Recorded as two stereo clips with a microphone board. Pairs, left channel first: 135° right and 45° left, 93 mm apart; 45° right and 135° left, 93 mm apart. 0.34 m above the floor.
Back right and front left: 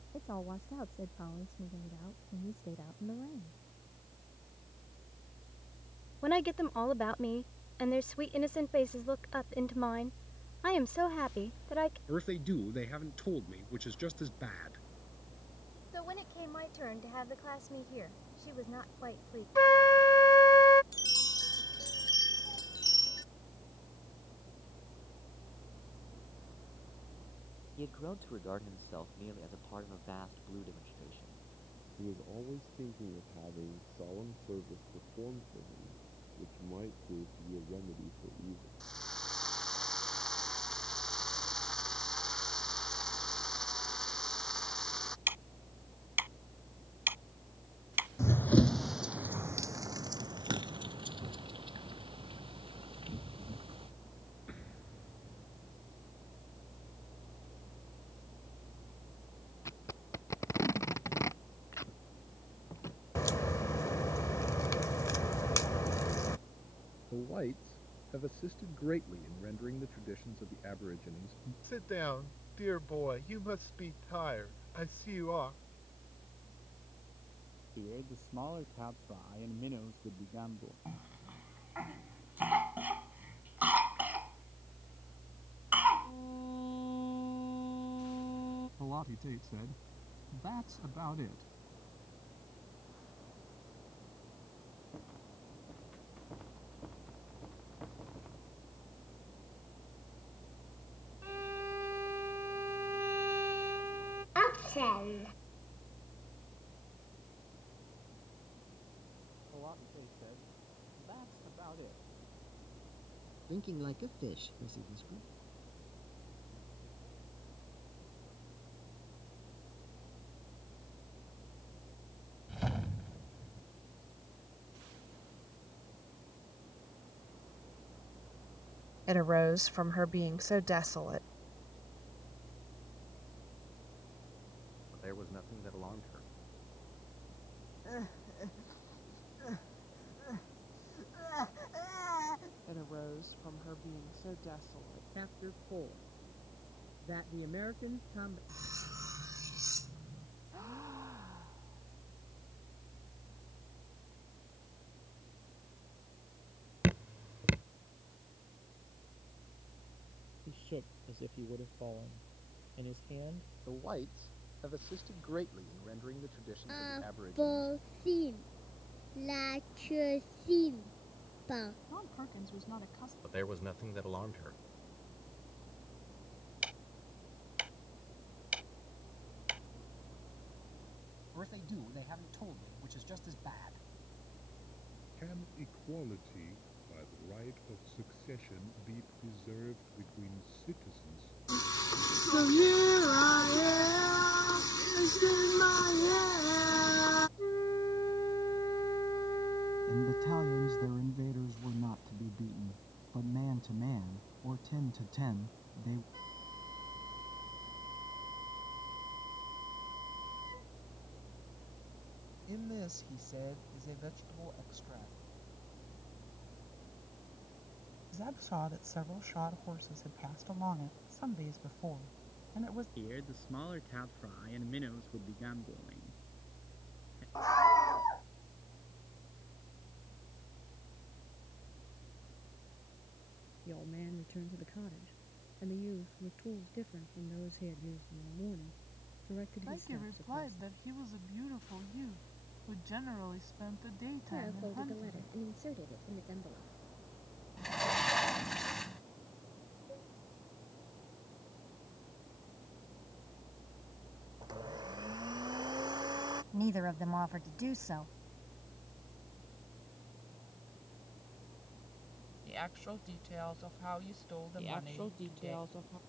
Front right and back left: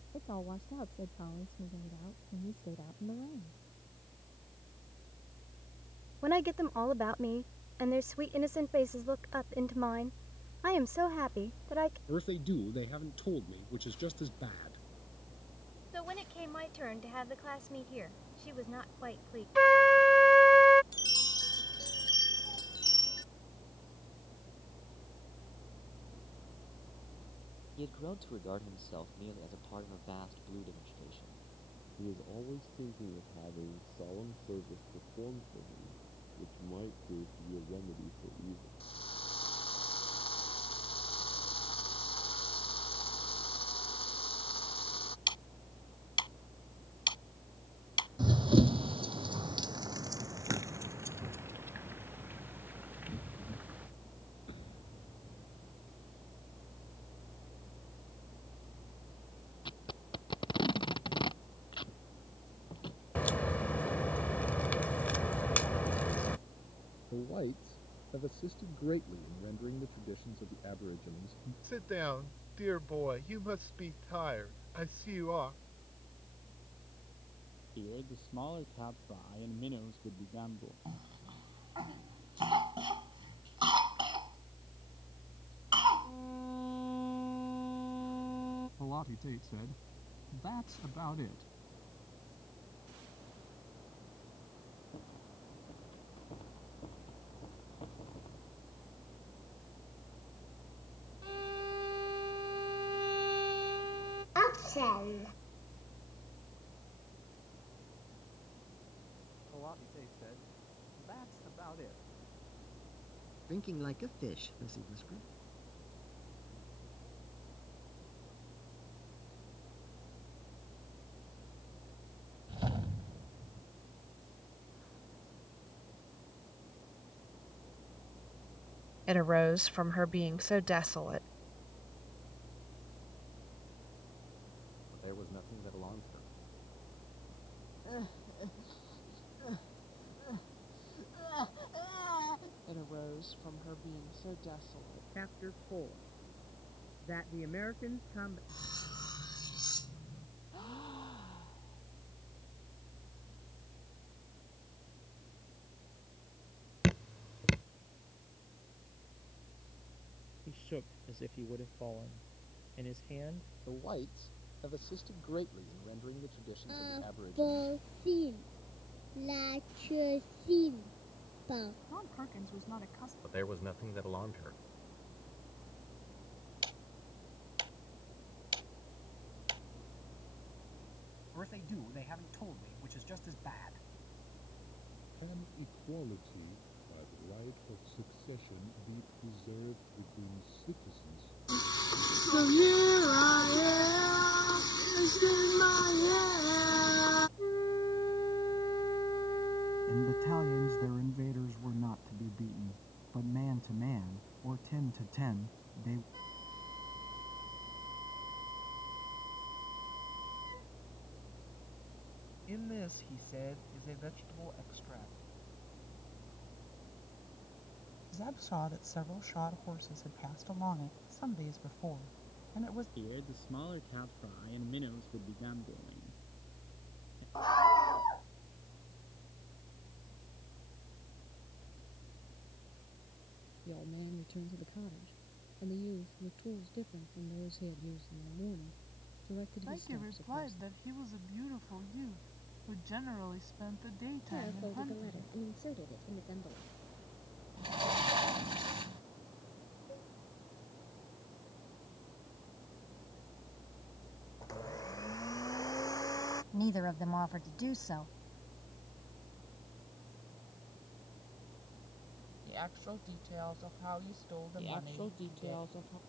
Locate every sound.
0.1 s a woman speaking: 70° right
6.2 s a woman speaking: 160° left
12.1 s a man speaking: 55° right
15.9 s a woman speaking: 120° right
19.6 s a flute: 140° right
20.9 s a chime: 90° right
27.8 s a man speaking: 65° right
32.0 s a man speaking: 10° right
38.8 s a drill: 50° right
45.3 s ticking: 20° right
48.2 s running footsteps: 170° left; by 53.9 s 60° left
54.5 s an explosion: 55° right
59.6 s tape being pulled: 75° right
63.1 s a crack: 105° right
67.1 s a man speaking: 60° right
71.6 s a man speaking: 175° right
77.8 s a man speaking: 15° right
80.8 s a cough: 115° left
86.0 s a violin: 125° right
88.8 s a man speaking: straight ahead
94.9 s a rattle: 40° right
101.2 s a violin: 105° left
104.3 s a child speaking: 70° right
109.5 s a man speaking: 15° left
113.5 s a man speaking: 35° left
122.5 s a whoosh: 135° left
129.1 s a woman speaking: 65° left
134.9 s a man speaking: 55° right
137.8 s crying: 75° right
142.7 s a woman speaking: 75° right
145.2 s a man speaking: 15° left
148.5 s cutlery clinking: 5° right
150.5 s a gasp: 10° right
156.8 s dripping: 30° left
160.5 s a man speaking: 40° left
163.7 s a man speaking: 30° right
166.7 s singing: 140° left
171.9 s a woman speaking: 100° right
173.2 s a man speaking: 55° right
176.6 s ticking: 120° left
181.3 s a man speaking: 15° left
185.2 s a man speaking: 55° right
191.5 s singing: 85° right
197.4 s a flute: 85° right
199.9 s a man speaking: 80° left
206.1 s a flute: 90° left
212.5 s a woman speaking: 25° left
218.1 s a woman speaking: 5° right
223.0 s a man speaking: 55° right
227.3 s a scream: 80° right
233.7 s a woman speaking: 70° right
239.7 s a woman speaking: 90° left
244.3 s a woman speaking: 5° right
247.6 s a sliding door: 140° left
249.9 s a cowbell: 40° right
254.4 s a blender: 5° left
256.5 s a woman speaking: 5° right
262.4 s a woman speaking: 140° left
264.6 s a woman speaking: 50° right